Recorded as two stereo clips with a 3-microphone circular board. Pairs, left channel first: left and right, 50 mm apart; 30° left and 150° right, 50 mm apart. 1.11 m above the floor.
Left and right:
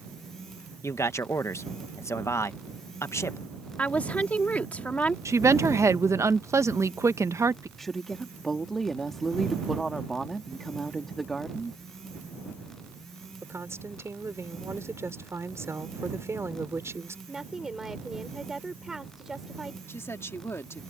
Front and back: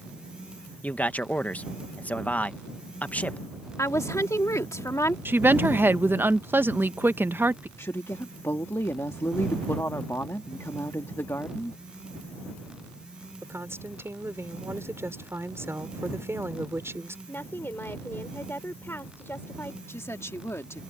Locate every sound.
0.8 s a man speaking: 85° left
3.8 s a woman speaking: 25° left
5.2 s a woman speaking: 105° right
7.8 s a woman speaking: 5° left
13.4 s a woman speaking: 120° right
17.3 s a woman speaking: 10° right
19.9 s a woman speaking: 60° left